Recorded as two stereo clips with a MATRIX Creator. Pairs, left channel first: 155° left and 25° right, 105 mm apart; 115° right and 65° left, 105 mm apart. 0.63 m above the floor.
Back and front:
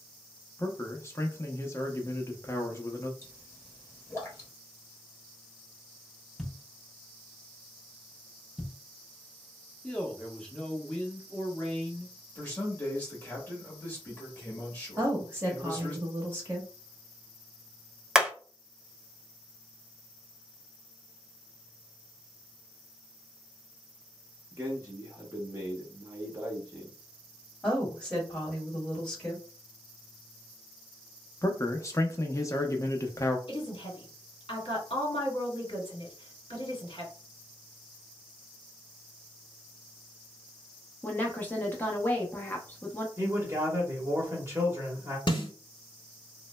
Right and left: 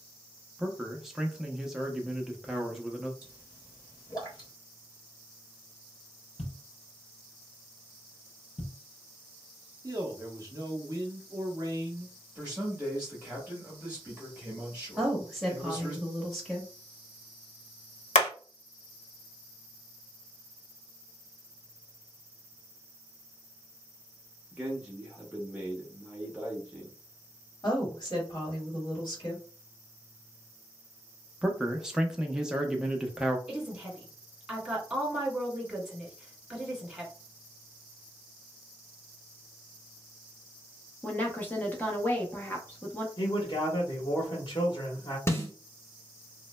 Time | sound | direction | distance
0.6 | a man speaking | 150° left | 0.6 m
3.2 | a pop | 145° right | 1.2 m
6.4 | a thud | 115° right | 0.5 m
9.8 | a man speaking | 85° left | 0.6 m
12.3 | a man speaking | 120° left | 1.1 m
15.0 | a woman speaking | 25° right | 1.1 m
18.1 | hammering | 105° right | 1.0 m
24.5 | a man speaking | 5° right | 0.7 m
27.6 | a woman speaking | 125° right | 1.6 m
31.4 | a man speaking | 145° left | 0.6 m
33.5 | a woman speaking | 150° left | 1.3 m
41.0 | a woman speaking | 160° right | 0.6 m
43.2 | a man speaking | 85° right | 1.0 m
45.3 | a snare drum | 175° right | 1.0 m